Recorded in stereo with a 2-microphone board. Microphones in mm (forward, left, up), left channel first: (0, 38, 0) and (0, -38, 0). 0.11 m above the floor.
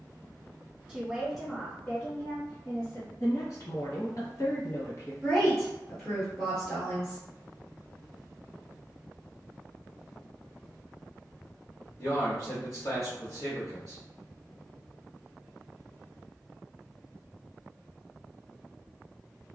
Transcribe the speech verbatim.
To wave him off, begging him in a sub- The next morning, a third note appeared. Great! Approved Bob Stallings. The arms have been slashed with saber cuts.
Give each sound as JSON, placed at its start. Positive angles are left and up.
{"t": 0.9, "sound": "a woman speaking", "side_deg": -15, "distance_m": 1.4}
{"t": 3.2, "sound": "a woman speaking", "side_deg": 50, "distance_m": 1.6}
{"t": 5.2, "sound": "a woman speaking", "side_deg": 10, "distance_m": 1.6}
{"t": 12.0, "sound": "a man speaking", "side_deg": 40, "distance_m": 1.7}